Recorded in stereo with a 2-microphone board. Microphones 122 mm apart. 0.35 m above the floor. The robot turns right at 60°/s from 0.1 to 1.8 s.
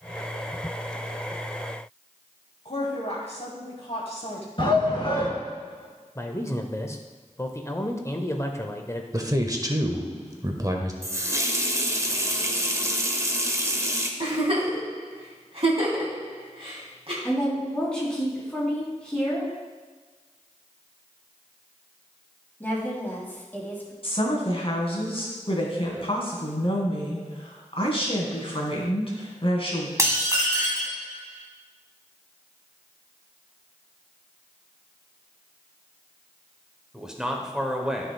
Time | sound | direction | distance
2.6 | a woman speaking | 55° left (ahead or behind) | 2 m
4.6 | a shout | 45° left (ahead or behind) | 3.5 m
6.2 | a man speaking | 25° left (ahead or behind) | 0.8 m
9.1 | a man speaking | 30° right (ahead or behind) | 1.1 m
11.0 | a running tap | 25° right (ahead or behind) | 0.8 m
14.2 | a giggle | 45° right (ahead or behind) | 2.5 m
17.2 | a woman speaking | 10° left (ahead or behind) | 3.5 m
22.6 | a woman speaking | 15° left (ahead or behind) | 2.5 m
24.0 | a woman speaking | 45° left (ahead or behind) | 2.5 m
30.0 | dishes clattering | 25° right (ahead or behind) | 1.8 m
36.9 | a man speaking | 5° right (ahead or behind) | 1.1 m